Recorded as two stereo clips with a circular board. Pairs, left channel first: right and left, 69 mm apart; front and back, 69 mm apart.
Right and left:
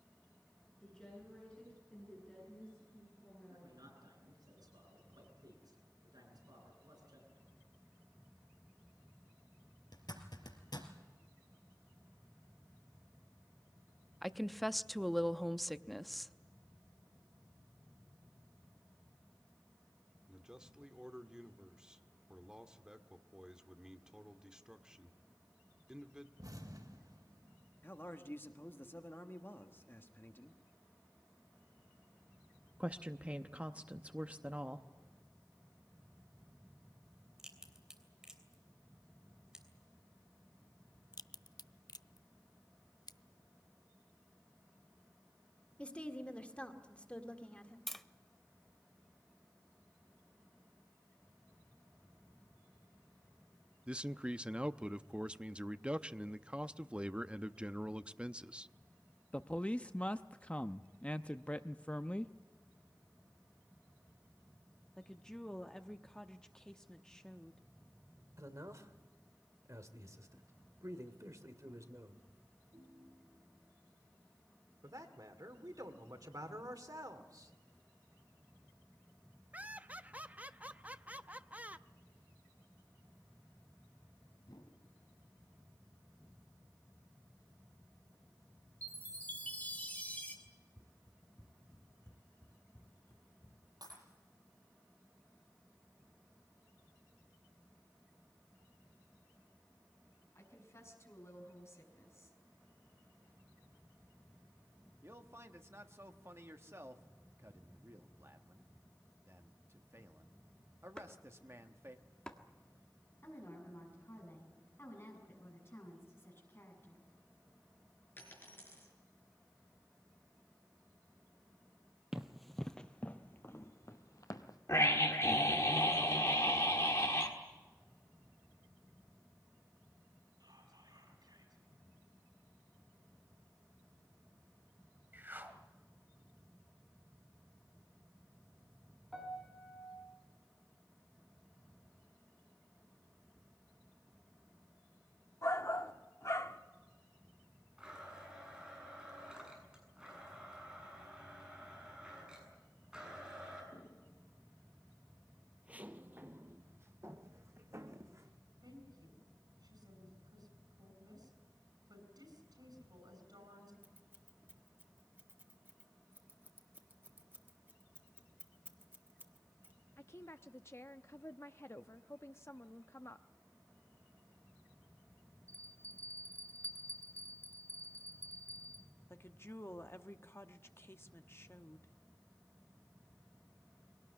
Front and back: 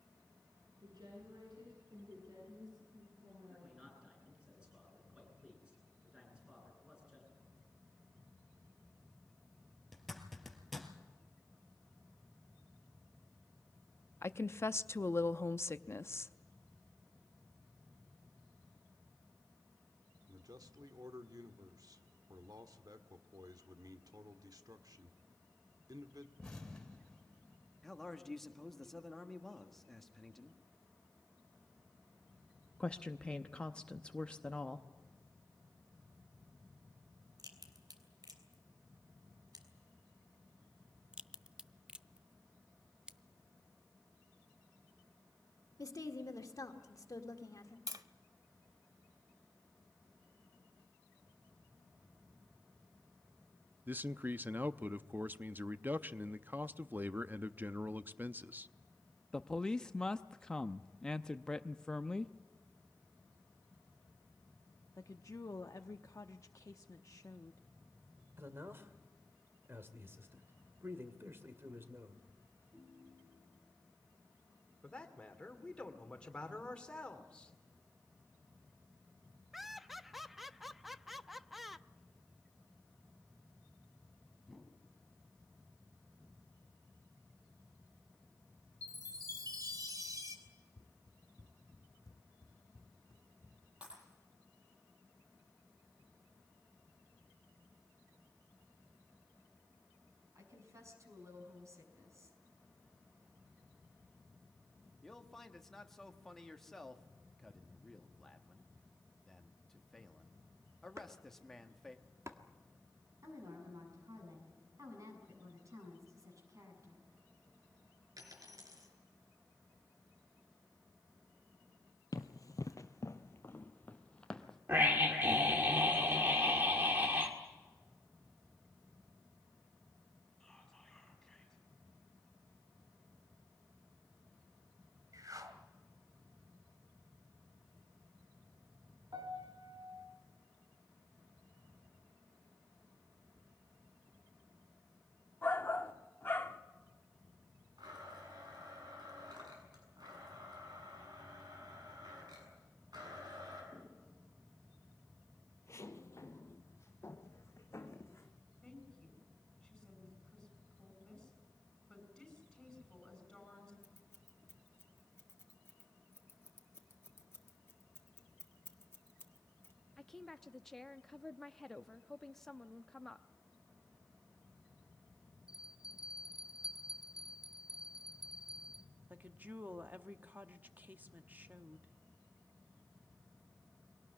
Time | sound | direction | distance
0.8 | a woman speaking | 170° right | 8 m
3.5 | a man speaking | 105° left | 10 m
9.9 | a zipper | 90° right | 2.5 m
14.2 | a woman speaking | 5° right | 0.6 m
20.3 | a man speaking | 170° left | 1.4 m
26.4 | an explosion | 80° left | 3.5 m
27.8 | a man speaking | 80° right | 1.4 m
32.8 | a woman speaking | 50° left | 0.7 m
37.4 | a crack | 170° left | 3 m
41.1 | a crack | 105° right | 0.5 m
45.8 | a woman speaking | 20° right | 1.9 m
47.9 | tapping | 175° right | 0.6 m
53.9 | a man speaking | 150° left | 0.6 m
59.3 | a man speaking | 60° right | 0.5 m
65.0 | a woman speaking | 15° right | 0.8 m
68.4 | a man speaking | 130° left | 2 m
72.7 | a ringtone | 125° left | 8.5 m
74.8 | a man speaking | 75° left | 2.5 m
79.5 | laughter | 100° left | 0.6 m
84.4 | a whoosh | 90° right | 2.5 m
88.8 | a chime | 155° right | 3 m
90.5 | running footsteps | 20° left | 2 m
93.8 | breaking glass | 105° left | 9.5 m
100.3 | a woman speaking | 140° right | 5.5 m
105.0 | a man speaking | 80° left | 1.3 m
111.0 | chopping | 160° right | 1.6 m
113.2 | a woman speaking | 145° right | 7 m
118.2 | a dropped coin | 150° right | 5 m
122.1 | running footsteps | 10° left | 1.2 m
124.7 | a scream | 125° right | 1.5 m
130.4 | whispering | 85° left | 5 m
135.1 | a whoosh | 150° left | 1.8 m
139.1 | a piano | straight behind | 4 m
145.4 | a shout | 60° right | 1.1 m
147.8 | a blender | 170° left | 7.5 m
153.7 | footsteps | 90° right | 1.1 m
158.6 | a woman speaking | 80° left | 7 m
163.8 | scissors | 40° left | 1.6 m
170.0 | a woman speaking | 80° right | 0.6 m
175.5 | a bell | 25° right | 2.5 m
179.1 | a woman speaking | 125° right | 1.0 m